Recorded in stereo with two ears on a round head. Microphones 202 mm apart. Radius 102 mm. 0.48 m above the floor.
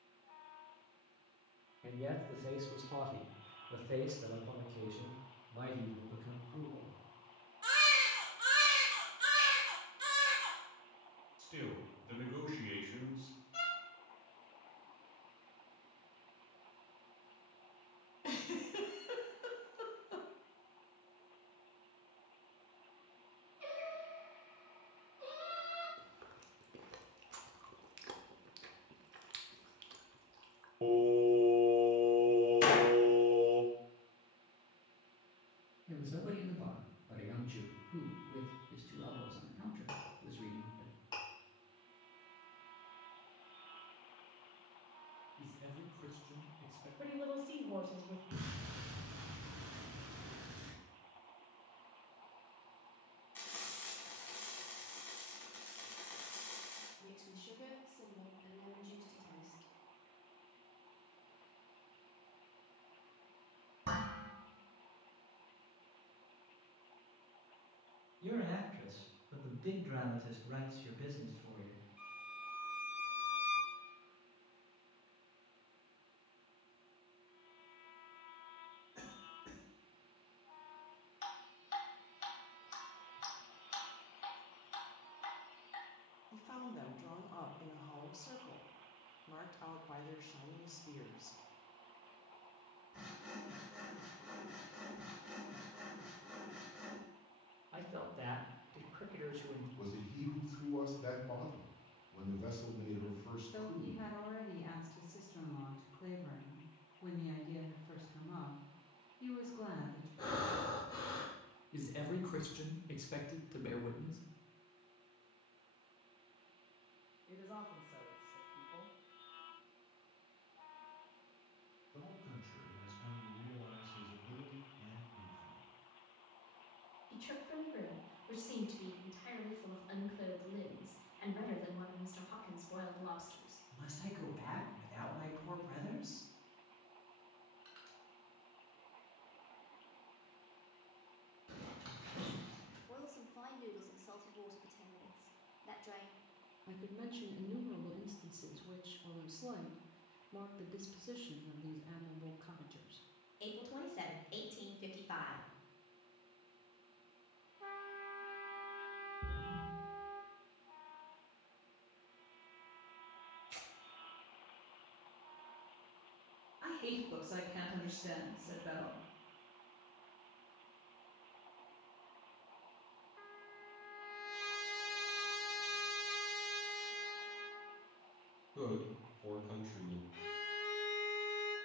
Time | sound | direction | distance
1.8 | a man speaking | 5° left (ahead or behind) | 1.4 m
7.6 | a baby crying | 20° right (ahead or behind) | 1.1 m
11.4 | a man speaking | 35° right (ahead or behind) | 2 m
13.5 | a violin | 30° left (ahead or behind) | 1.9 m
18.2 | a giggle | 35° left (ahead or behind) | 0.9 m
23.6 | singing | 10° right (ahead or behind) | 3 m
26.0 | chewing | 55° right (ahead or behind) | 0.7 m
30.8 | singing | 35° right (ahead or behind) | 0.8 m
32.6 | a gunshot | 40° left (ahead or behind) | 0.9 m
35.9 | a man speaking | 10° right (ahead or behind) | 2 m
39.9 | a clink | 25° left (ahead or behind) | 2.5 m
45.4 | a man speaking | 55° right (ahead or behind) | 1.8 m
47.0 | a woman speaking | 25° right (ahead or behind) | 1.8 m
48.3 | an explosion | 85° right | 1.5 m
53.4 | frying | 10° left (ahead or behind) | 1.7 m
57.0 | a woman speaking | 20° left (ahead or behind) | 1.3 m
63.9 | dishes clattering | 60° right (ahead or behind) | 2.5 m
68.2 | a man speaking | 60° right (ahead or behind) | 3 m
72.0 | a violin | 5° right (ahead or behind) | 2 m
79.0 | a cough | 15° right (ahead or behind) | 3.5 m
81.2 | dripping | 40° left (ahead or behind) | 1.8 m
86.3 | a woman speaking | 15° left (ahead or behind) | 1.0 m
92.9 | sawing | 5° right (ahead or behind) | 1.1 m
97.7 | a man speaking | 30° right (ahead or behind) | 1.4 m
99.8 | a man speaking | 25° left (ahead or behind) | 2.5 m
103.5 | a woman speaking | 25° left (ahead or behind) | 1.1 m
110.2 | breathing | 20° left (ahead or behind) | 1.3 m
111.7 | a man speaking | 40° left (ahead or behind) | 1.2 m
117.3 | a woman speaking | 5° right (ahead or behind) | 3 m
121.9 | a man speaking | 25° left (ahead or behind) | 3.5 m
127.1 | a woman speaking | 60° left (ahead or behind) | 2.5 m
133.7 | a woman speaking | centre (ahead or behind) | 3.5 m
137.7 | crushing | 65° right (ahead or behind) | 1.8 m
141.5 | a zipper | 60° right (ahead or behind) | 2.5 m
142.9 | a woman speaking | 15° left (ahead or behind) | 0.9 m
146.7 | a woman speaking | 20° right (ahead or behind) | 0.9 m
153.4 | a woman speaking | 35° left (ahead or behind) | 1.5 m
157.6 | a trumpet | 20° right (ahead or behind) | 1.2 m
159.2 | a splash | 75° right (ahead or behind) | 0.8 m
163.5 | tearing paper | 60° right (ahead or behind) | 0.9 m
166.6 | a woman speaking | 40° right (ahead or behind) | 1.4 m
173.2 | a trumpet | centre (ahead or behind) | 0.5 m
178.6 | a man speaking | 5° right (ahead or behind) | 1.5 m
180.1 | a violin | 60° left (ahead or behind) | 1.5 m